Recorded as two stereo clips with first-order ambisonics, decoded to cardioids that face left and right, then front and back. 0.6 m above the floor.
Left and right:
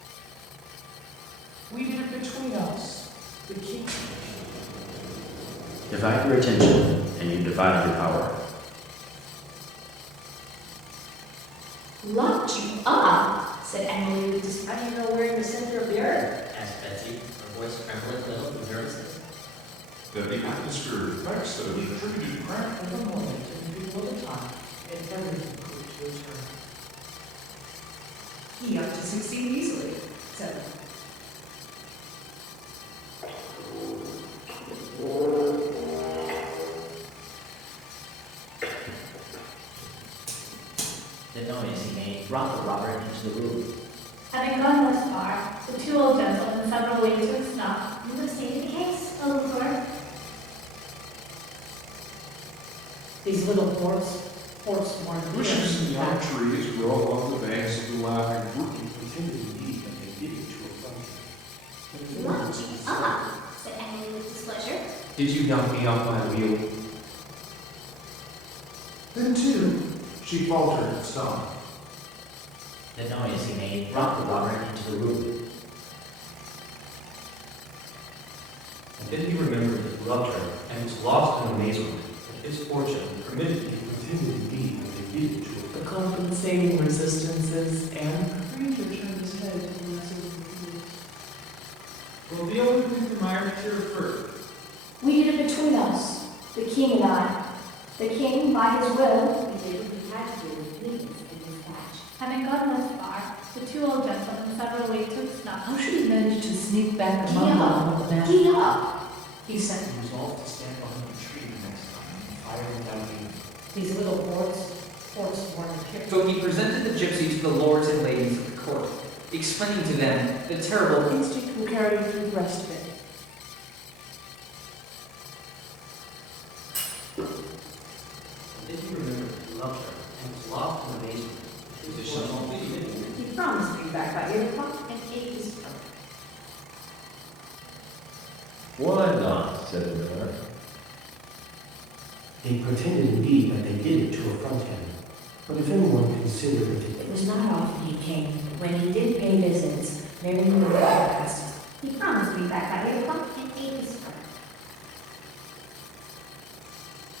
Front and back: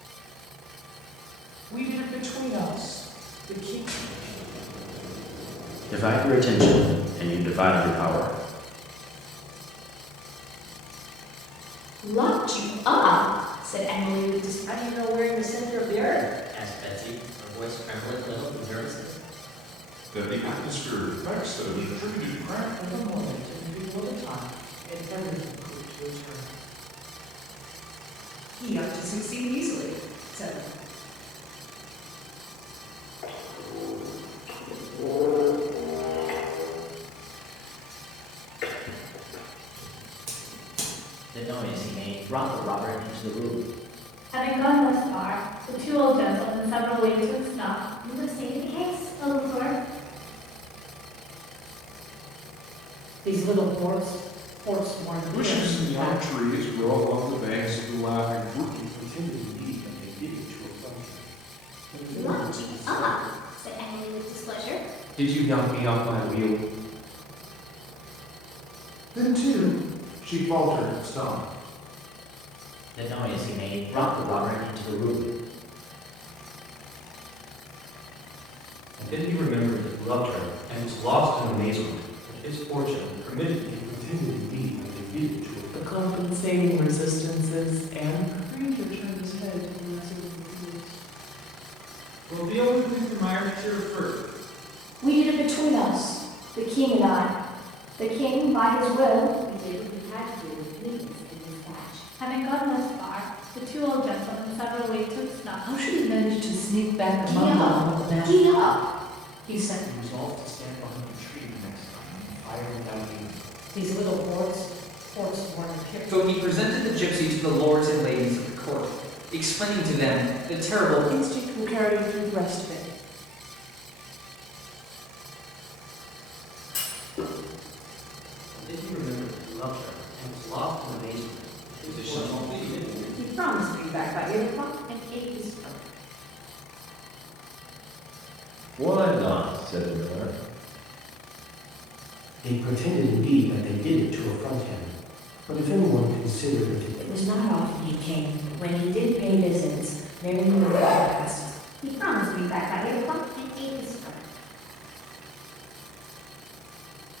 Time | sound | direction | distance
1.7 | a woman speaking | 155° right | 1.7 m
3.9 | tapping | 85° right | 1.3 m
5.9 | a man speaking | 45° left | 0.5 m
12.0 | a woman speaking | 25° right | 1.0 m
14.7 | a man speaking | 125° left | 1.0 m
20.1 | a man speaking | 145° right | 1.8 m
22.7 | a woman speaking | 175° left | 1.3 m
28.6 | a woman speaking | 100° right | 1.0 m
33.2 | a squeak | 15° left | 0.9 m
39.8 | scissors | 165° right | 1.4 m
41.3 | a man speaking | 100° right | 0.6 m
44.3 | a woman speaking | 85° right | 1.7 m
48.0 | a woman speaking | 65° right | 1.3 m
53.2 | a man speaking | 150° left | 1.0 m
55.3 | a man speaking | 25° left | 0.6 m
58.7 | a man speaking | 170° left | 0.9 m
62.1 | a woman speaking | 20° right | 0.8 m
65.2 | a man speaking | 85° left | 0.9 m
69.2 | a man speaking | 90° left | 0.9 m
73.0 | a man speaking | 30° left | 1.1 m
79.0 | a man speaking | 130° right | 1.8 m
83.7 | a man speaking | 85° right | 1.0 m
85.7 | a woman speaking | 35° left | 0.9 m
88.5 | a woman speaking | 15° right | 1.1 m
92.3 | a man speaking | 150° left | 1.7 m
95.0 | a woman speaking | 125° left | 0.8 m
99.5 | a woman speaking | 95° right | 1.8 m
102.2 | a woman speaking | 75° right | 0.8 m
105.7 | a woman speaking | 95° right | 0.8 m
107.3 | a woman speaking | 145° right | 1.8 m
109.8 | a man speaking | 50° left | 0.9 m
113.8 | a man speaking | 25° right | 1.0 m
116.1 | a man speaking | 125° right | 1.1 m
121.1 | a woman speaking | 125° left | 0.6 m
126.7 | a clunk | 20° right | 0.9 m
128.6 | a man speaking | 95° left | 1.0 m
131.9 | a man speaking | 150° right | 0.9 m
133.2 | a woman speaking | 125° left | 0.8 m
138.8 | a man speaking | 150° right | 0.6 m
142.4 | a man speaking | 35° right | 1.0 m
147.0 | a woman speaking | 90° right | 1.8 m
150.5 | a zipper | 65° right | 0.6 m
151.8 | a woman speaking | 85° right | 1.2 m